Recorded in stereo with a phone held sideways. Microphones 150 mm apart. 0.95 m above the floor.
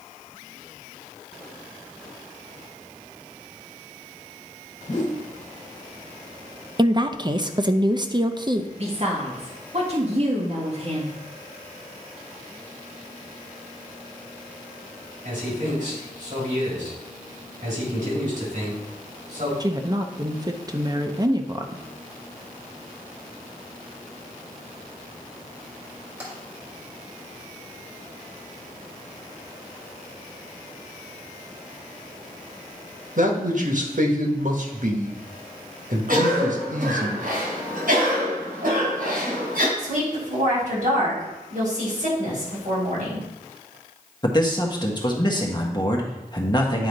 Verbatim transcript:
In that case was a new steel key. Besides, what do you know of him? As he thinks, so he is. As he continues to think, so... She had not been fit to marry anybody. That which is fated must be, and death is easy. Sweep the floor after dark, you'll see sickness before morning. But this substance was missing on board, and nothing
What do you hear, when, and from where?
4.9 s a whoosh: 50° left (ahead or behind), 1.3 m
6.8 s a woman speaking: 30° right (ahead or behind), 0.6 m
8.8 s a woman speaking: 45° right (ahead or behind), 1.8 m
15.2 s a man speaking: 55° right (ahead or behind), 5 m
19.6 s a woman speaking: 25° right (ahead or behind), 0.7 m
26.2 s tapping: 15° right (ahead or behind), 3 m
33.2 s a man speaking: 60° right (ahead or behind), 1.4 m
36.1 s a cough: 75° right (ahead or behind), 4.5 m
39.8 s a woman speaking: 55° right (ahead or behind), 4.5 m
44.2 s a man speaking: 30° left (ahead or behind), 1.5 m